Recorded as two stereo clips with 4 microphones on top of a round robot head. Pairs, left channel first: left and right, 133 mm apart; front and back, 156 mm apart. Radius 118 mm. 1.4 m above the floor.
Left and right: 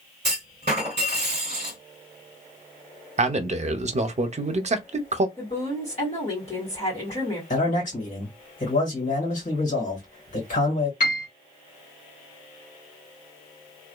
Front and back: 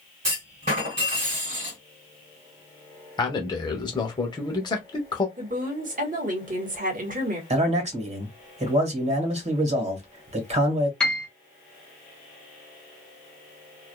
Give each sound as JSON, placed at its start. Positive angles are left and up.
{"t": 0.2, "sound": "a clunk", "azimuth_deg": -135, "distance_m": 1.5}
{"t": 3.2, "sound": "a man speaking", "azimuth_deg": -60, "distance_m": 0.7}
{"t": 5.4, "sound": "a woman speaking", "azimuth_deg": 150, "distance_m": 1.5}
{"t": 7.5, "sound": "a man speaking", "azimuth_deg": 135, "distance_m": 1.5}
{"t": 11.0, "sound": "a piano", "azimuth_deg": 85, "distance_m": 0.9}